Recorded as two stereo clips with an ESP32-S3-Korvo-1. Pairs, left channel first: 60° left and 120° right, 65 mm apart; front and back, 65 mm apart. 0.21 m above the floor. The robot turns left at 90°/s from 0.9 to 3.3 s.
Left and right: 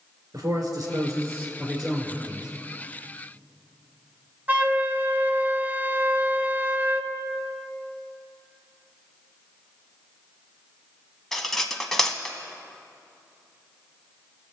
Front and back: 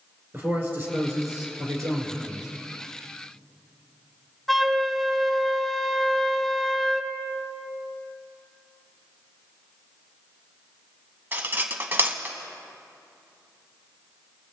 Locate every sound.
0.3 s a man speaking: 135° right, 2.5 m; by 2.5 s 85° left, 2.5 m
4.5 s a flute: 90° right, 0.7 m
11.3 s cutlery clinking: 140° left, 0.8 m